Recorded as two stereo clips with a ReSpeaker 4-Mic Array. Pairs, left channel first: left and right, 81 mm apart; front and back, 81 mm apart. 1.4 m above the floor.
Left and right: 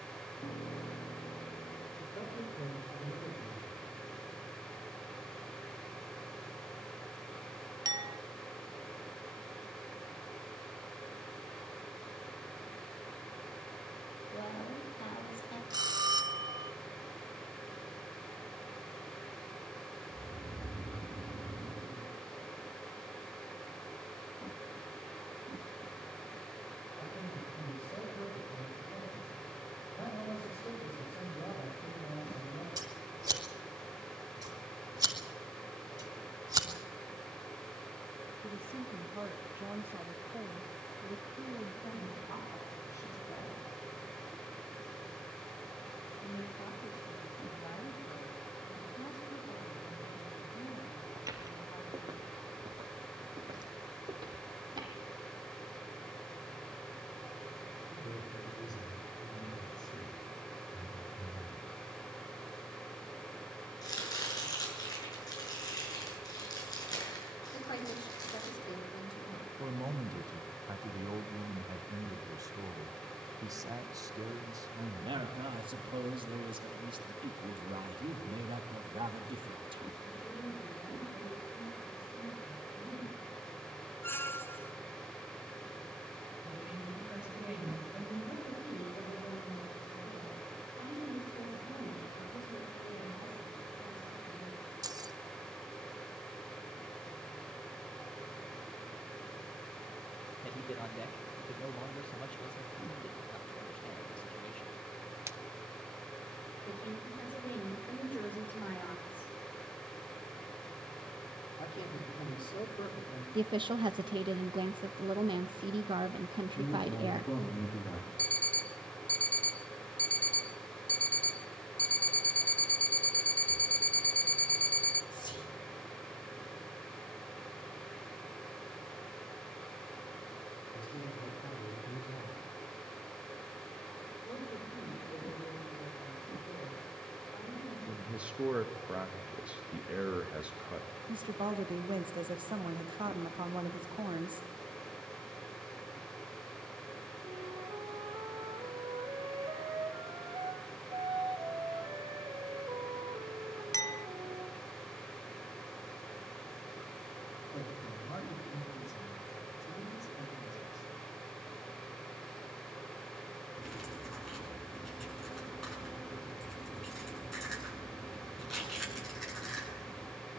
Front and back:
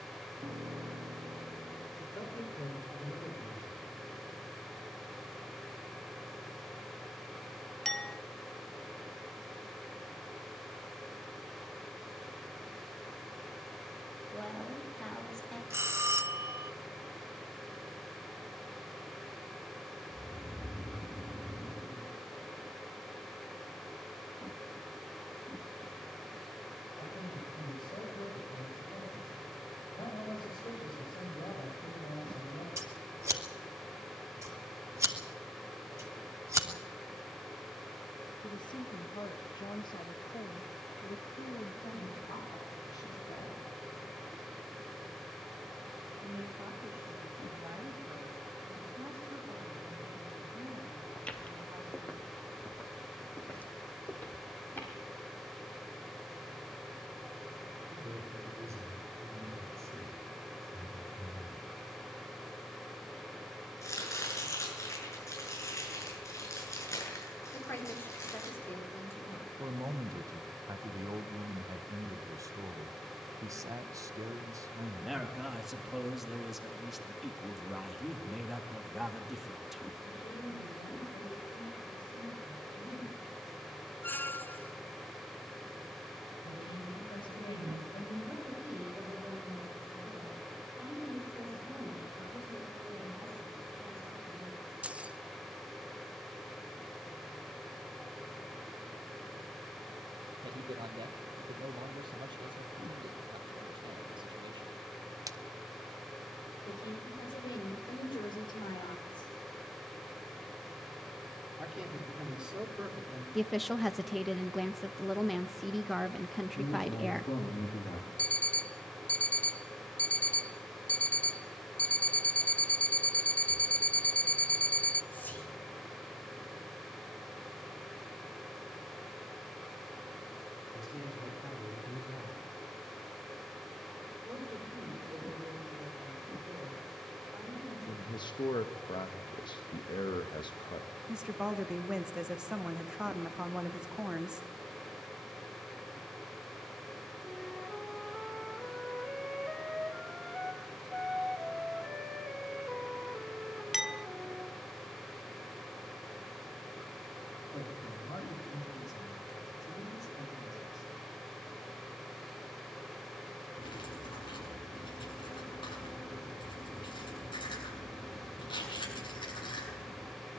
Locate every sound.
0.4 s a piano: 120° left, 2.5 m
2.0 s a man speaking: 55° left, 5 m
7.8 s a clink: 80° right, 0.8 m
14.3 s a woman speaking: 85° left, 3.5 m
15.7 s a bell: 125° right, 0.9 m
20.1 s snoring: 95° right, 2.0 m
27.0 s a man speaking: 35° left, 7 m
32.8 s scissors: 125° right, 2.5 m
38.4 s a woman speaking: 25° right, 1.5 m
41.8 s a woman speaking: 40° left, 8.5 m
46.2 s a woman speaking: 120° left, 3 m
51.1 s footsteps: 70° right, 1.9 m; by 54.9 s 65° right, 4 m
57.9 s a man speaking: 125° left, 5.5 m
63.8 s chopping: 50° left, 7 m
67.5 s a woman speaking: 65° left, 3.5 m
69.6 s a man speaking: 135° right, 1.3 m
75.0 s a man speaking: 90° right, 2.5 m
80.0 s a woman speaking: 10° right, 9 m
84.0 s a squeak: 45° left, 0.5 m
86.5 s a woman speaking: 10° right, 10 m
88.2 s a woman speaking: 115° left, 7 m
94.8 s keys jangling: 105° right, 0.5 m
100.4 s a man speaking: 165° left, 1.4 m
105.3 s a splash: 140° right, 0.8 m
106.7 s a woman speaking: 20° left, 5 m
111.6 s a man speaking: 100° left, 3.5 m
113.3 s a woman speaking: 90° right, 1.0 m
116.6 s a man speaking: 30° left, 3.5 m
118.2 s an alarm clock: 45° left, 0.6 m
125.1 s whispering: 70° left, 4.5 m
130.7 s a man speaking: 90° left, 5 m
134.2 s a woman speaking: 120° left, 5 m
137.9 s a man speaking: 15° right, 1.3 m
141.1 s a woman speaking: 100° right, 1.7 m
147.2 s a flute: 95° right, 2.5 m
153.7 s a clink: 95° left, 0.8 m
157.5 s a man speaking: 45° left, 4.5 m
163.6 s cutlery clinking: 5° left, 8.5 m